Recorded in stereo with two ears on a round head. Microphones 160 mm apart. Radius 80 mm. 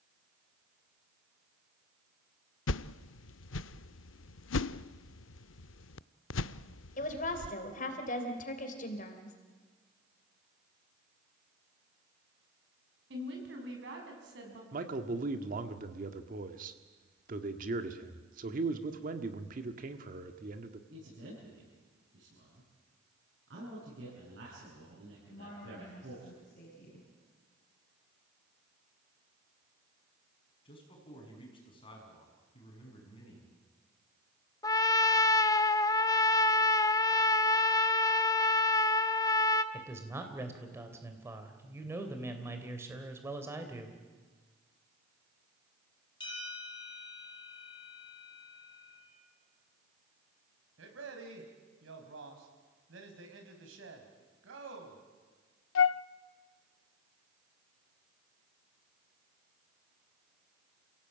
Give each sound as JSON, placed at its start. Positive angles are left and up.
{"t": 2.7, "sound": "a whoosh", "side_deg": 75, "distance_m": 0.5}
{"t": 7.0, "sound": "a woman speaking", "side_deg": 45, "distance_m": 3.5}
{"t": 13.1, "sound": "a woman speaking", "side_deg": -65, "distance_m": 6.0}
{"t": 14.7, "sound": "a man speaking", "side_deg": -50, "distance_m": 1.7}
{"t": 20.9, "sound": "a man speaking", "side_deg": -70, "distance_m": 8.0}
{"t": 25.3, "sound": "a woman speaking", "side_deg": 45, "distance_m": 5.0}
{"t": 30.6, "sound": "a man speaking", "side_deg": 30, "distance_m": 6.5}
{"t": 34.6, "sound": "a trumpet", "side_deg": 20, "distance_m": 0.8}
{"t": 39.7, "sound": "a man speaking", "side_deg": -15, "distance_m": 3.0}
{"t": 46.2, "sound": "a bell", "side_deg": 25, "distance_m": 9.5}
{"t": 50.8, "sound": "a man speaking", "side_deg": -80, "distance_m": 4.5}
{"t": 55.8, "sound": "a flute", "side_deg": 75, "distance_m": 0.5}